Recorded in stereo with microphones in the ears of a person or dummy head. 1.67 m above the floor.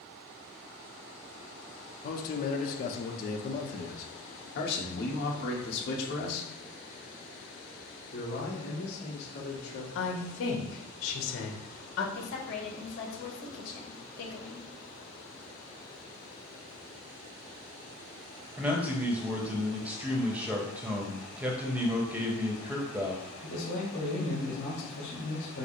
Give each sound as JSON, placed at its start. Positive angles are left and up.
{"t": 2.0, "sound": "a man speaking", "side_deg": 50, "distance_m": 0.7}
{"t": 4.5, "sound": "a man speaking", "side_deg": 60, "distance_m": 1.2}
{"t": 8.1, "sound": "a man speaking", "side_deg": 60, "distance_m": 1.5}
{"t": 9.9, "sound": "a woman speaking", "side_deg": 75, "distance_m": 1.0}
{"t": 12.1, "sound": "a woman speaking", "side_deg": 65, "distance_m": 1.4}
{"t": 18.6, "sound": "a man speaking", "side_deg": -10, "distance_m": 0.9}
{"t": 23.4, "sound": "a man speaking", "side_deg": 65, "distance_m": 1.8}